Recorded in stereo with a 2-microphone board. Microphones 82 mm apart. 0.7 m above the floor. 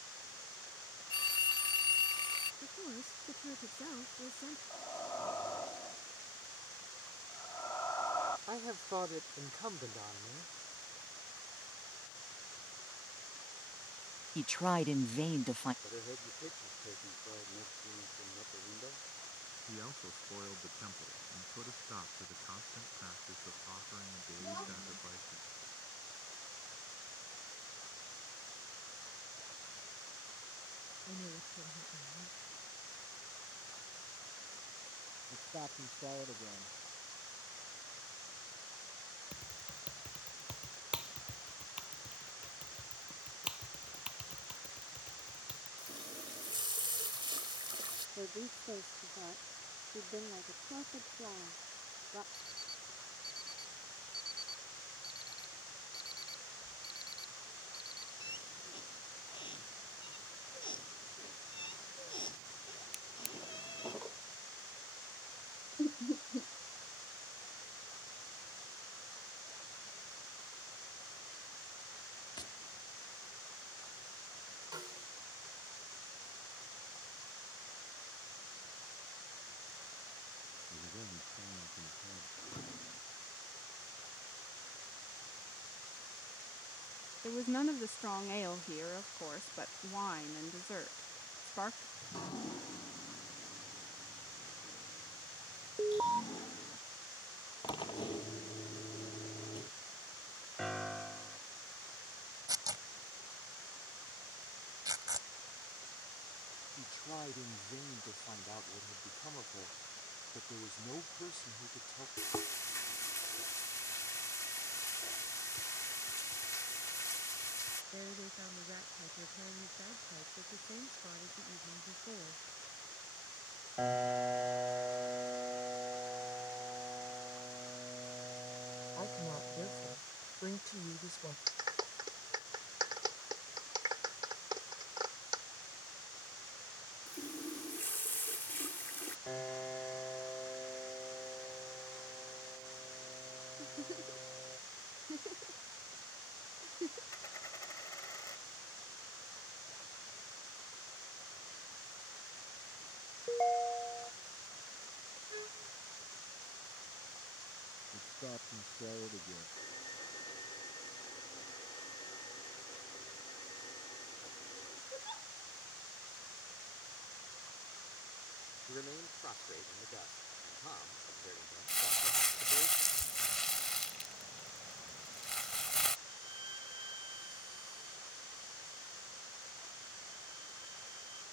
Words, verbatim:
Of course, the truth itself is simple. I have thought it incumbent on me. He tried in vain to find... But I heard your pictures taken five next to him from the upper window. He also spoiled the temple and put a stop to the constant practice of offering a daily sacrifices. I knew it couldn't happen. He stopped and swallowed again. For a brief space, she thought, she'd been like a perfect flower. But there was none of the strong ale here, of course, but wine and dessert. Spark. He tried in vain to find out what had become of her, but there was no person who could tell her. There they found the rat catcher playing his bagpipes at the same spot as the evening before. I cannot therefore bring to you this one. Stopped and swallowed again. He remained prostrate in the dust, and Tom, observing him, thought perhaps the bird...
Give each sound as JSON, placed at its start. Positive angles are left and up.
{"t": 1.1, "sound": "a phone ringing", "side_deg": 70}
{"t": 2.6, "sound": "a woman speaking", "side_deg": 35}
{"t": 4.7, "sound": "breathing", "side_deg": 30}
{"t": 8.5, "sound": "a man speaking", "side_deg": -65}
{"t": 14.3, "sound": "a man speaking", "side_deg": 10}
{"t": 15.8, "sound": "a man speaking", "side_deg": 60}
{"t": 19.7, "sound": "a man speaking", "side_deg": -25}
{"t": 24.4, "sound": "a child speaking", "side_deg": 50}
{"t": 31.1, "sound": "a woman speaking", "side_deg": 50}
{"t": 35.3, "sound": "a man speaking", "side_deg": -55}
{"t": 39.3, "sound": "typing on a keyboard", "side_deg": -10}
{"t": 45.8, "sound": "a running tap", "side_deg": -80}
{"t": 48.2, "sound": "a woman speaking", "side_deg": -50}
{"t": 52.3, "sound": "an alarm clock", "side_deg": 50}
{"t": 58.2, "sound": "a squeak", "side_deg": 75}
{"t": 62.9, "sound": "a drawer", "side_deg": 0}
{"t": 65.8, "sound": "laughter", "side_deg": 45}
{"t": 72.4, "sound": "tapping", "side_deg": 60}
{"t": 74.7, "sound": "a snare drum", "side_deg": -60}
{"t": 80.7, "sound": "a man speaking", "side_deg": -80}
{"t": 82.4, "sound": "a thud", "side_deg": 80}
{"t": 87.2, "sound": "a woman speaking", "side_deg": 30}
{"t": 92.0, "sound": "dripping", "side_deg": 70}
{"t": 95.8, "sound": "an alarm", "side_deg": -30}
{"t": 97.6, "sound": "a drill", "side_deg": 75}
{"t": 100.6, "sound": "a piano", "side_deg": 0}
{"t": 102.5, "sound": "tearing paper", "side_deg": -50}
{"t": 106.8, "sound": "a man speaking", "side_deg": 65}
{"t": 112.2, "sound": "frying", "side_deg": 40}
{"t": 117.9, "sound": "a woman speaking", "side_deg": -50}
{"t": 123.8, "sound": "a piano", "side_deg": -20}
{"t": 129.0, "sound": "a woman speaking", "side_deg": 45}
{"t": 131.5, "sound": "a clap", "side_deg": -65}
{"t": 137.1, "sound": "a running tap", "side_deg": 25}
{"t": 139.3, "sound": "a piano", "side_deg": 20}
{"t": 143.6, "sound": "a giggle", "side_deg": -55}
{"t": 147.1, "sound": "a dropped coin", "side_deg": 40}
{"t": 153.3, "sound": "a ringtone", "side_deg": 20}
{"t": 155.3, "sound": "a trumpet", "side_deg": -75}
{"t": 157.9, "sound": "a man speaking", "side_deg": 75}
{"t": 159.6, "sound": "a violin", "side_deg": 70}
{"t": 164.9, "sound": "a giggle", "side_deg": 65}
{"t": 168.7, "sound": "a man speaking", "side_deg": 55}
{"t": 171.7, "sound": "crumpling", "side_deg": 5}
{"t": 176.1, "sound": "a violin", "side_deg": -80}